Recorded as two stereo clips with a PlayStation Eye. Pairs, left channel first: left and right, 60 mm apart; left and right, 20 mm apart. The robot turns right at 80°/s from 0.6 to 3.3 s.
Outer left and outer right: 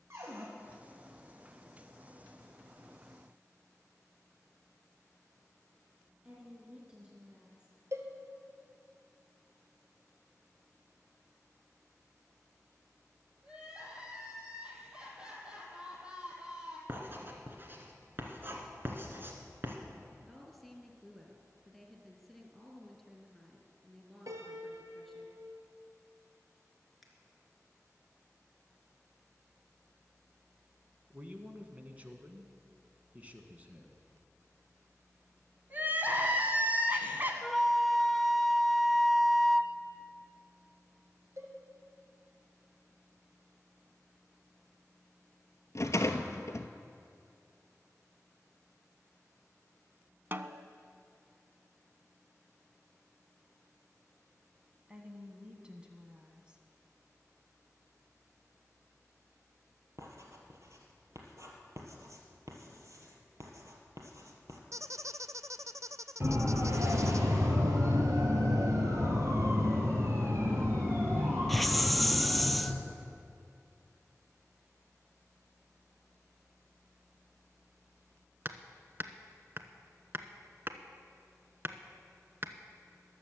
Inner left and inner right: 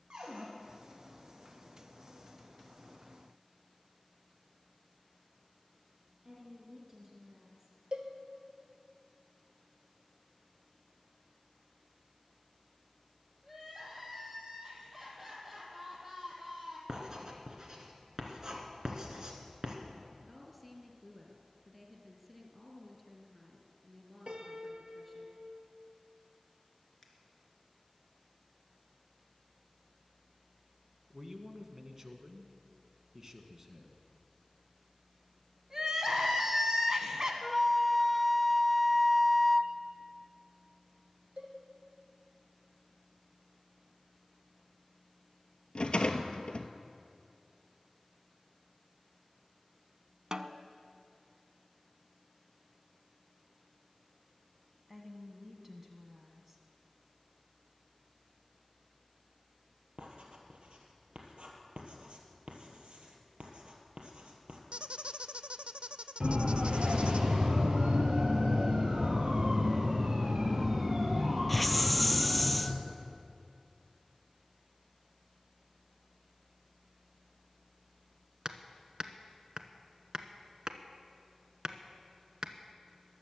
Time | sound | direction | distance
0.1 | a cupboard door | 45° right (ahead or behind) | 5 m
6.2 | a woman speaking | 20° right (ahead or behind) | 5.5 m
7.9 | a cowbell | 50° right (ahead or behind) | 1.4 m
13.4 | crying | 15° right (ahead or behind) | 3 m
16.9 | writing | 35° right (ahead or behind) | 1.9 m
20.2 | a woman speaking | centre (ahead or behind) | 2.5 m
24.3 | a piano | 60° right (ahead or behind) | 1.7 m
27.0 | a finger snap | centre (ahead or behind) | 2.5 m
31.1 | a man speaking | 25° right (ahead or behind) | 1.3 m
35.7 | crying | 30° right (ahead or behind) | 1.4 m
37.4 | a flute | centre (ahead or behind) | 0.6 m
41.4 | a cowbell | 55° right (ahead or behind) | 2.5 m
45.8 | a rattle | 55° left (ahead or behind) | 0.9 m
50.3 | a snare drum | 40° right (ahead or behind) | 0.5 m
54.9 | a woman speaking | 15° right (ahead or behind) | 1.2 m
60.0 | writing | 65° right (ahead or behind) | 2 m
64.7 | a squeak | 65° right (ahead or behind) | 0.6 m
66.2 | a siren | 50° right (ahead or behind) | 2.5 m
71.5 | a hiss | 5° left (ahead or behind) | 0.7 m
78.5 | hammering | 40° right (ahead or behind) | 0.8 m